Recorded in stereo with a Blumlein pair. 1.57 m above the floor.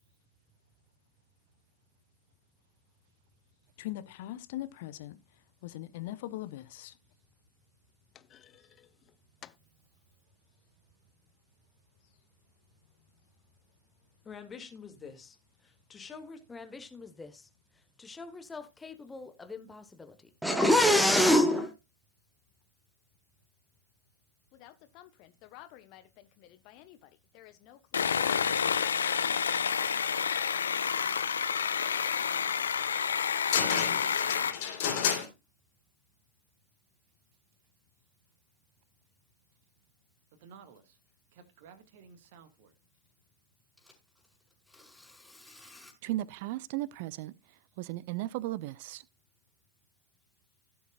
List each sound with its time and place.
3.8 s a woman speaking: 50° left, 0.9 m
8.2 s a clunk: 30° left, 0.5 m
14.2 s a woman speaking: 20° left, 2.5 m
16.5 s a woman speaking: 10° left, 1.3 m
20.4 s a scream: 5° right, 1.4 m
24.5 s a woman speaking: 45° left, 1.3 m
27.9 s sawing: 70° left, 0.9 m
33.5 s a cupboard door: 50° left, 3.5 m
40.3 s a man speaking: 50° right, 1.6 m
43.8 s tearing paper: straight ahead, 5.5 m
46.0 s a woman speaking: 50° right, 0.5 m